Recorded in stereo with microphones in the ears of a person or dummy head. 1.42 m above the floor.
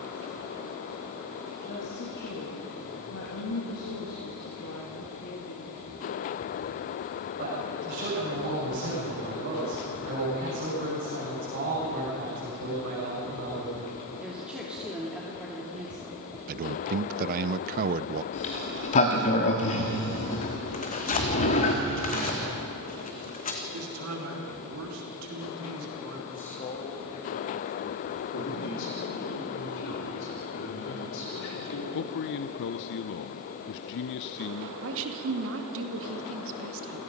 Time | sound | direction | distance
1.6 | a woman speaking | 55° left (ahead or behind) | 3 m
7.4 | a man speaking | 45° right (ahead or behind) | 6.5 m
14.2 | a woman speaking | 5° right (ahead or behind) | 2.5 m
16.5 | a man speaking | 50° right (ahead or behind) | 0.5 m
18.3 | a sliding door | 35° left (ahead or behind) | 1.2 m
20.7 | tearing paper | 45° left (ahead or behind) | 2 m
23.6 | a man speaking | 80° right | 3.5 m
26.3 | a man speaking | 40° left (ahead or behind) | 2.5 m
28.3 | a man speaking | 70° left (ahead or behind) | 4.5 m
31.9 | a man speaking | 60° left (ahead or behind) | 0.6 m
34.8 | a woman speaking | 70° right (ahead or behind) | 1.9 m